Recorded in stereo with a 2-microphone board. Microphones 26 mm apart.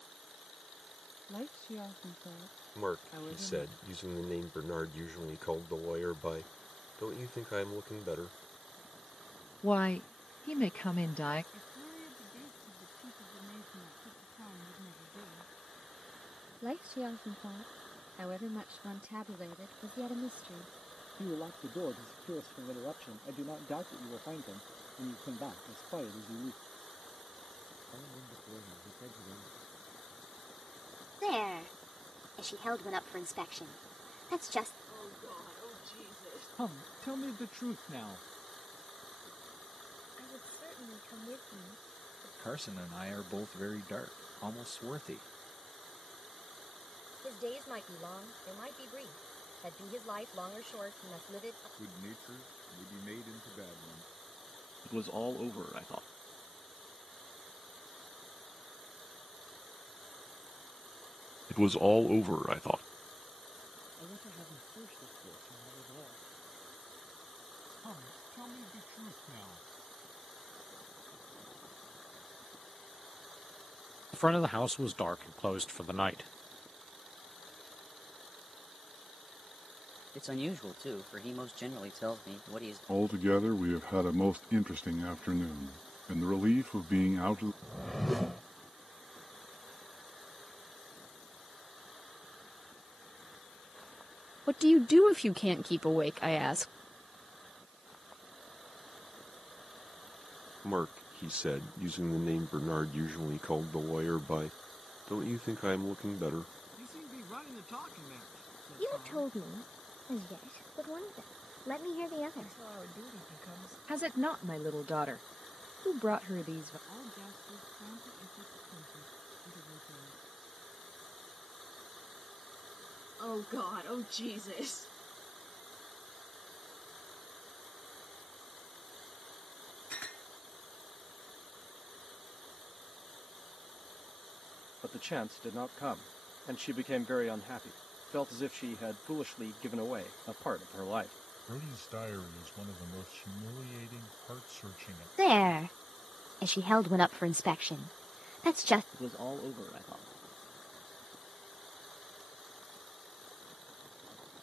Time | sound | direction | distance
1.3 | a woman speaking | 75° left (ahead or behind) | ?
2.8 | a man speaking | centre (ahead or behind) | ?
9.6 | a woman speaking | 70° left (ahead or behind) | ?
11.5 | a woman speaking | 20° left (ahead or behind) | ?
16.6 | a woman speaking | 60° right (ahead or behind) | ?
21.2 | a man speaking | 30° left (ahead or behind) | ?
27.9 | a man speaking | 40° right (ahead or behind) | ?
31.2 | a woman speaking | 20° left (ahead or behind) | ?
34.9 | a woman speaking | 45° right (ahead or behind) | ?
36.6 | a man speaking | 40° left (ahead or behind) | ?
40.2 | a woman speaking | 65° left (ahead or behind) | ?
42.4 | a man speaking | 10° left (ahead or behind) | ?
47.2 | a woman speaking | 20° left (ahead or behind) | ?
51.8 | a man speaking | 55° right (ahead or behind) | ?
54.9 | a man speaking | 65° left (ahead or behind) | ?
61.5 | a man speaking | 15° left (ahead or behind) | ?
64.0 | a woman speaking | 45° right (ahead or behind) | ?
67.8 | a man speaking | 90° right | ?
74.1 | a man speaking | 25° left (ahead or behind) | ?
80.2 | a man speaking | 10° right (ahead or behind) | ?
82.9 | a man speaking | 70° right (ahead or behind) | ?
87.6 | a whoosh | 5° left (ahead or behind) | ?
94.5 | a woman speaking | 10° right (ahead or behind) | ?
100.6 | a man speaking | 50° right (ahead or behind) | ?
106.8 | a man speaking | 15° right (ahead or behind) | ?
108.8 | a woman speaking | 55° left (ahead or behind) | ?
112.4 | a woman speaking | 25° right (ahead or behind) | ?
113.9 | a woman speaking | 75° right (ahead or behind) | ?
116.9 | a woman speaking | 10° left (ahead or behind) | ?
123.2 | a woman speaking | 5° left (ahead or behind) | ?
129.9 | a clink | 90° left | ?
134.8 | a man speaking | 35° right (ahead or behind) | ?
141.5 | a man speaking | centre (ahead or behind) | ?
145.2 | a woman speaking | 55° right (ahead or behind) | ?
148.9 | a man speaking | 20° right (ahead or behind) | ?